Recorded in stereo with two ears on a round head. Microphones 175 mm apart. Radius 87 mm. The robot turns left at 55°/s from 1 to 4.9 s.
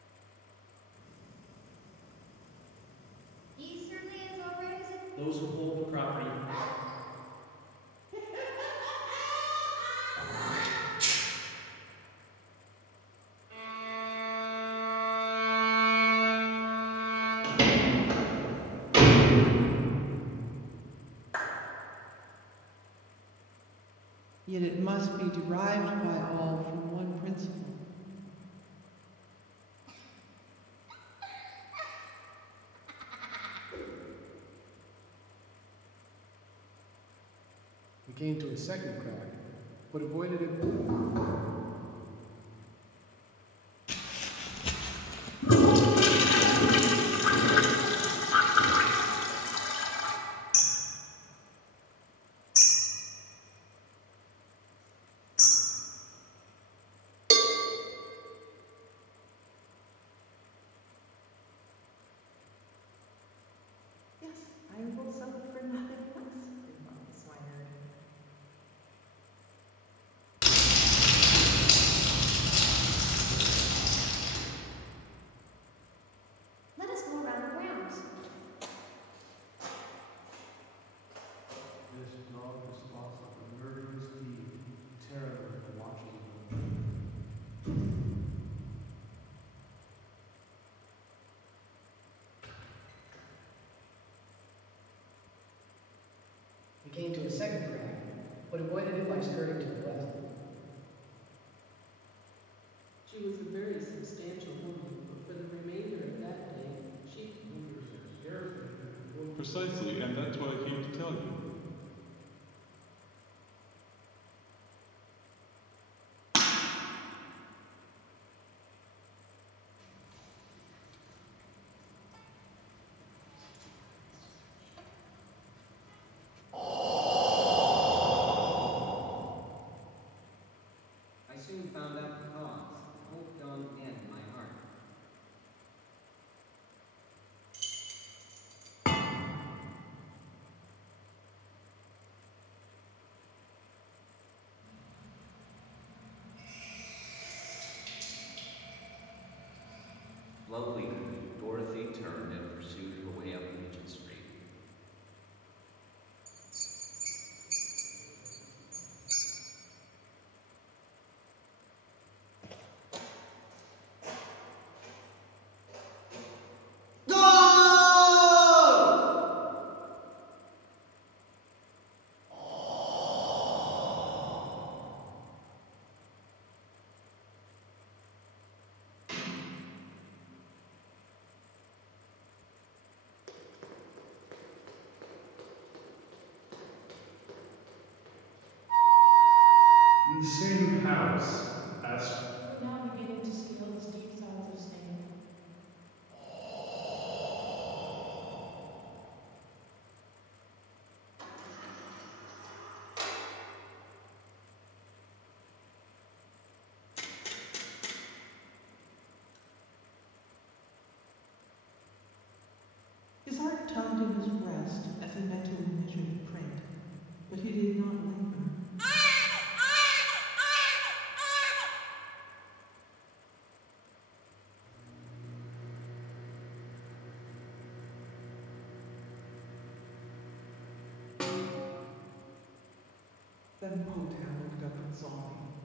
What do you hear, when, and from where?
3.6 s a woman speaking: 65° right, 1.7 m; by 5.1 s 135° right, 1.7 m
5.2 s a man speaking: 45° left (ahead or behind), 1.4 m
6.5 s a zipper: 10° right (ahead or behind), 1.8 m
8.1 s laughter: 35° right (ahead or behind), 1.6 m
10.2 s throat clearing: 25° right (ahead or behind), 1.1 m
13.5 s a violin: 65° right (ahead or behind), 2.5 m
17.4 s a door slam: 25° right (ahead or behind), 1.5 m
21.3 s a clap: 10° left (ahead or behind), 1.8 m
24.5 s a woman speaking: 35° right (ahead or behind), 0.7 m
29.9 s a giggle: 25° right (ahead or behind), 0.6 m
33.7 s a whoosh: 15° left (ahead or behind), 2.5 m
38.1 s a man speaking: 15° right (ahead or behind), 0.6 m
40.6 s knocking: 45° left (ahead or behind), 3 m
43.9 s footsteps: 45° left (ahead or behind), 0.7 m; by 45.3 s 15° left (ahead or behind), 0.9 m
45.4 s a toilet flushing: 70° left (ahead or behind), 0.7 m
50.5 s hammering: 40° left (ahead or behind), 1.6 m
57.3 s a cowbell: 40° right (ahead or behind), 0.7 m
64.2 s a woman speaking: 10° left (ahead or behind), 1.0 m
70.4 s crumpling: 60° left (ahead or behind), 1.6 m
76.8 s a woman speaking: 35° right (ahead or behind), 1.1 m
78.2 s footsteps: 35° left (ahead or behind), 1.3 m; by 81.6 s 85° right, 4.5 m
81.9 s a man speaking: 15° left (ahead or behind), 1.3 m
86.5 s a thud: 60° right (ahead or behind), 2.5 m
92.4 s a squeak: 40° left (ahead or behind), 2.5 m
96.8 s a man speaking: 5° right (ahead or behind), 1.9 m
103.1 s a woman speaking: 25° left (ahead or behind), 1.7 m
107.4 s a man speaking: 45° right (ahead or behind), 1.6 m
109.4 s a man speaking: 30° left (ahead or behind), 0.7 m
116.3 s breaking glass: 20° right (ahead or behind), 1.9 m
119.8 s whispering: 5° right (ahead or behind), 0.7 m
126.5 s breathing: 5° right (ahead or behind), 0.5 m
131.3 s a man speaking: 20° left (ahead or behind), 1.2 m
137.5 s keys jangling: 75° right (ahead or behind), 1.2 m
138.8 s a thud: 45° left (ahead or behind), 0.5 m
144.6 s a running tap: 75° right (ahead or behind), 2 m
150.5 s a man speaking: centre (ahead or behind), 1.7 m
156.3 s a bell: 30° right (ahead or behind), 0.7 m
162.4 s footsteps: 15° left (ahead or behind), 0.6 m; by 167.0 s 50° right (ahead or behind), 6 m
167.1 s a shout: 25° right (ahead or behind), 1.9 m
172.3 s breathing: 45° right (ahead or behind), 1.4 m
179.1 s a snare drum: 40° right (ahead or behind), 3 m
183.3 s running footsteps: 70° right (ahead or behind), 1.4 m; by 188.5 s 80° right, 4 m
188.7 s a flute: 60° right (ahead or behind), 2.5 m
190.0 s a man speaking: 55° right (ahead or behind), 2 m
192.4 s a woman speaking: 65° right (ahead or behind), 1.9 m
196.1 s breathing: centre (ahead or behind), 1.3 m
201.2 s a sliding door: 25° right (ahead or behind), 1.3 m
207.0 s a gunshot: 30° left (ahead or behind), 0.7 m
213.3 s a woman speaking: 25° left (ahead or behind), 1.0 m
218.8 s a baby crying: 5° right (ahead or behind), 0.6 m
224.6 s a microwave: 5° right (ahead or behind), 1.3 m
231.2 s a snare drum: 5° left (ahead or behind), 0.8 m
233.6 s a woman speaking: 30° right (ahead or behind), 2 m